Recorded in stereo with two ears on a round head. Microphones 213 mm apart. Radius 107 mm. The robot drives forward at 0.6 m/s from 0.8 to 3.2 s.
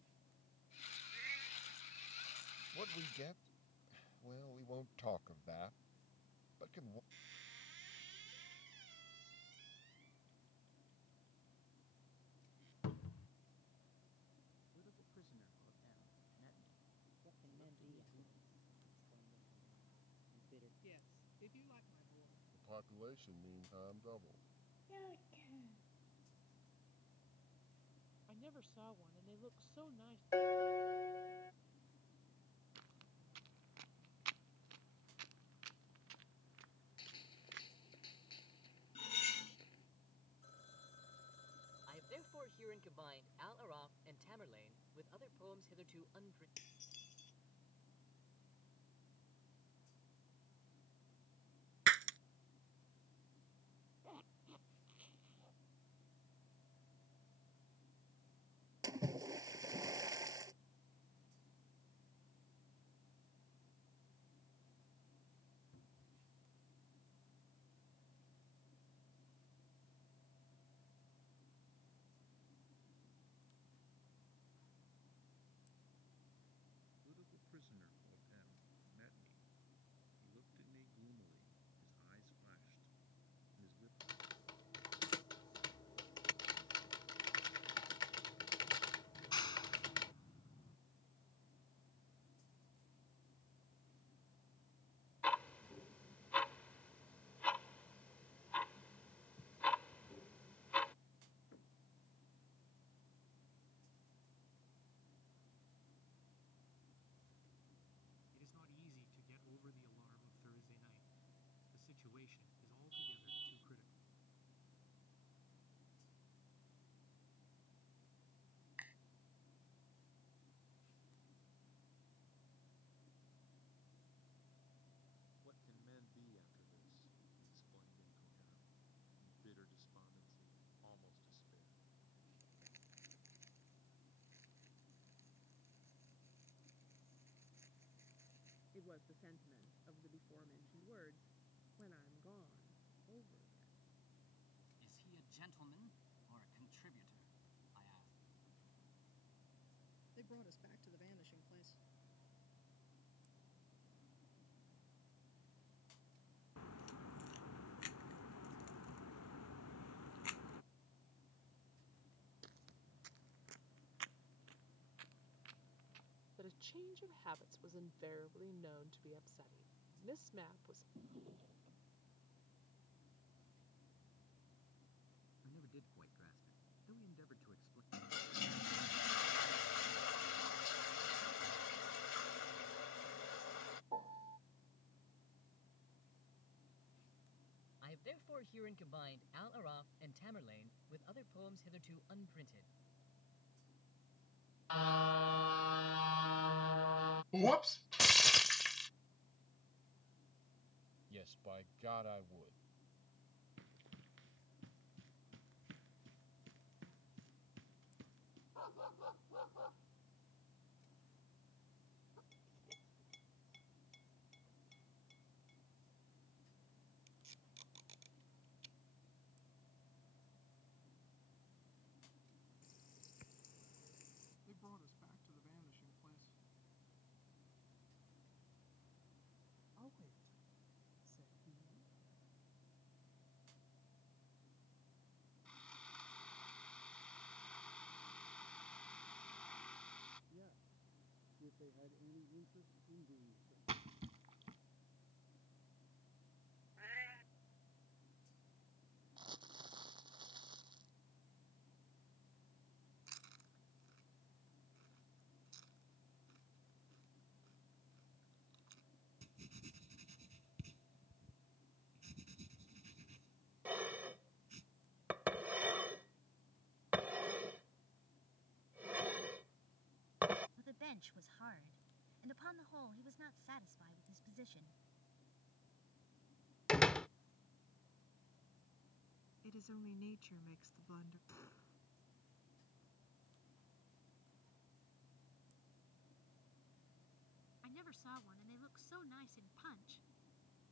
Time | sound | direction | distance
1.1 | a cat meowing | 50° right (ahead or behind) | ?
2.7 | a man speaking | 35° left (ahead or behind) | ?
7.1 | a squeak | 55° right (ahead or behind) | ?
12.8 | a cupboard door | 65° left (ahead or behind) | ?
14.7 | a man speaking | 55° left (ahead or behind) | ?
17.2 | a man speaking | 30° right (ahead or behind) | ?
20.8 | a woman speaking | 70° left (ahead or behind) | ?
22.5 | a man speaking | 25° right (ahead or behind) | ?
24.9 | a child speaking | 10° left (ahead or behind) | ?
28.3 | a woman speaking | 5° right (ahead or behind) | ?
30.3 | a piano | 15° left (ahead or behind) | ?
32.8 | footsteps | 75° right (ahead or behind) | ?
37.0 | a gunshot | 20° left (ahead or behind) | ?
39.0 | cutlery clinking | 30° left (ahead or behind) | ?
40.4 | a phone ringing | 30° left (ahead or behind) | ?
41.9 | a man speaking | 5° right (ahead or behind) | ?
46.6 | dishes clattering | 35° left (ahead or behind) | ?
51.9 | breaking glass | 60° right (ahead or behind) | ?
54.0 | a zipper | 5° right (ahead or behind) | ?
58.8 | a splash | 15° right (ahead or behind) | ?
65.7 | a cupboard door | 50° left (ahead or behind) | ?
77.0 | a man speaking | 60° right (ahead or behind) | ?
84.0 | typing on a keyboard | 20° left (ahead or behind) | ?
89.2 | a clap | 20° left (ahead or behind) | ?
95.2 | ticking | 5° left (ahead or behind) | ?
101.5 | knocking | 55° left (ahead or behind) | ?
108.3 | a man speaking | 65° left (ahead or behind) | ?
112.9 | a car horn | 25° right (ahead or behind) | ?
118.8 | a finger snap | 5° right (ahead or behind) | ?
125.4 | a man speaking | 55° left (ahead or behind) | ?
132.4 | crumpling | 10° right (ahead or behind) | ?
138.7 | a woman speaking | 5° left (ahead or behind) | ?
144.8 | a man speaking | 70° left (ahead or behind) | ?
150.2 | a woman speaking | 60° left (ahead or behind) | ?
156.6 | a crack | 75° left (ahead or behind) | ?
162.4 | footsteps | 40° right (ahead or behind) | ?
166.4 | a woman speaking | 20° right (ahead or behind) | ?
170.9 | a drawer | 30° right (ahead or behind) | ?
175.4 | a man speaking | 75° left (ahead or behind) | ?
177.9 | a toilet flushing | 60° left (ahead or behind) | ?
183.9 | a piano | 25° right (ahead or behind) | ?
187.8 | a man speaking | 50° left (ahead or behind) | ?
194.7 | a car horn | 70° left (ahead or behind) | ?
197.3 | breaking glass | centre (ahead or behind) | ?
201.1 | a man speaking | 30° right (ahead or behind) | ?
203.6 | running footsteps | 55° right (ahead or behind) | ?
208.6 | a dog barking | 80° left | ?
212.3 | a clink | centre (ahead or behind) | ?
217.1 | tape being pulled | 25° right (ahead or behind) | ?
222.6 | a running tap | 40° left (ahead or behind) | ?
224.5 | a woman speaking | 10° left (ahead or behind) | ?
229.8 | a woman speaking | 10° right (ahead or behind) | ?
235.4 | sawing | 5° left (ahead or behind) | ?
240.3 | a man speaking | 40° right (ahead or behind) | ?
243.7 | a splash | 25° right (ahead or behind) | ?
246.8 | a cat meowing | 10° right (ahead or behind) | ?
249.2 | crumpling | 20° right (ahead or behind) | ?
253.1 | chewing | 55° right (ahead or behind) | ?
259.2 | writing | 30° right (ahead or behind) | ?
263.6 | dishes clattering | 10° right (ahead or behind) | ?
270.6 | a woman speaking | 60° right (ahead or behind) | ?
276.7 | a door slam | 5° left (ahead or behind) | ?
279.4 | a woman speaking | 70° left (ahead or behind) | ?
281.3 | a gunshot | 10° left (ahead or behind) | ?
287.6 | a woman speaking | 75° left (ahead or behind) | ?